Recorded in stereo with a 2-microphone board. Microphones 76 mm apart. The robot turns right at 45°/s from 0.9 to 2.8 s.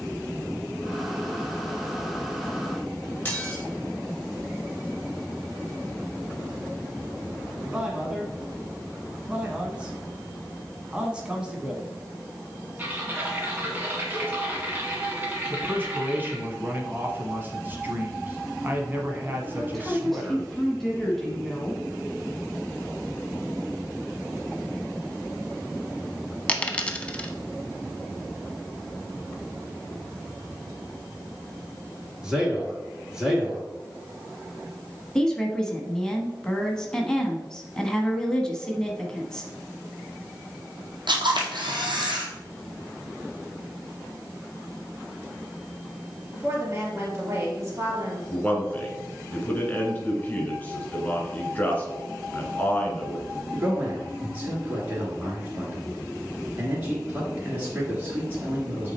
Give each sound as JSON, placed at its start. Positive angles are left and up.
{"t": 3.2, "sound": "dishes clattering", "side_deg": 20, "distance_m": 1.8}
{"t": 7.6, "sound": "a man speaking", "side_deg": -15, "distance_m": 1.2}
{"t": 12.8, "sound": "typing on a keyboard", "side_deg": -25, "distance_m": 1.6}
{"t": 15.5, "sound": "a man speaking", "side_deg": -25, "distance_m": 1.0}
{"t": 19.6, "sound": "a woman speaking", "side_deg": 0, "distance_m": 1.2}
{"t": 26.5, "sound": "a dropped coin", "side_deg": 15, "distance_m": 0.6}
{"t": 32.2, "sound": "a man speaking", "side_deg": -10, "distance_m": 2.5}
{"t": 35.1, "sound": "a woman speaking", "side_deg": 10, "distance_m": 1.1}
{"t": 41.1, "sound": "a camera shutter", "side_deg": -85, "distance_m": 1.5}
{"t": 46.3, "sound": "a woman speaking", "side_deg": -35, "distance_m": 3.0}
{"t": 48.3, "sound": "a man speaking", "side_deg": 25, "distance_m": 1.7}
{"t": 53.5, "sound": "a man speaking", "side_deg": -25, "distance_m": 3.0}